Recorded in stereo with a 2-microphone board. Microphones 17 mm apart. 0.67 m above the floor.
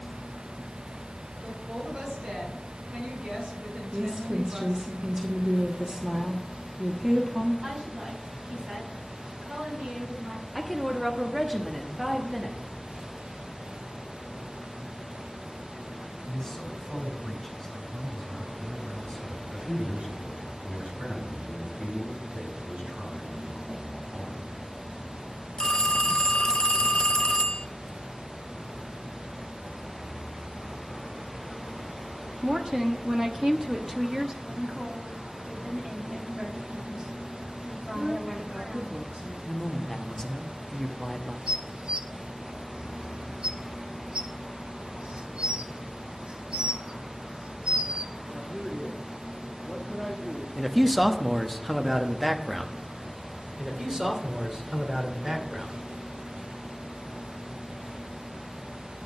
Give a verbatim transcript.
With both of us dead, can you guess with intent? Yes, Prince Tracy continued with a smile. You hit upon. I should like, he said. Call in the aid with my... I can order up a regiment in five minutes. It is so full of breaches that one is not anywhere else. A few years ago, we experimented with feeding the potato was trying to home. Morton, when I came to it two years ago, and cold, with an ink and converted homes. Father read about the books. A moment, mademoiselle, he replied thus. And a few sophomores hung about in the background. And a few sophomores hung about in the background.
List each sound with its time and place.
1.4 s a woman speaking: 75° right (ahead or behind), 6.5 m
3.9 s a woman speaking: 40° right (ahead or behind), 1.2 m
7.6 s a woman speaking: 75° right (ahead or behind), 4.5 m
10.6 s a woman speaking: 10° right (ahead or behind), 1.1 m
16.3 s a man speaking: 30° left (ahead or behind), 2.5 m
19.5 s a man speaking: 65° right (ahead or behind), 6 m
25.6 s a phone ringing: 50° left (ahead or behind), 0.5 m
32.4 s a woman speaking: 45° right (ahead or behind), 0.8 m
34.5 s a woman speaking: 55° right (ahead or behind), 1.6 m
37.9 s a woman speaking: 80° right, 6.5 m
39.5 s a woman speaking: 30° left (ahead or behind), 0.9 m
41.5 s dishes clattering: 55° right (ahead or behind), 0.6 m
48.3 s a man speaking: 15° right (ahead or behind), 1.2 m
50.5 s a man speaking: 10° right (ahead or behind), 0.8 m
53.6 s a man speaking: 50° right (ahead or behind), 2.0 m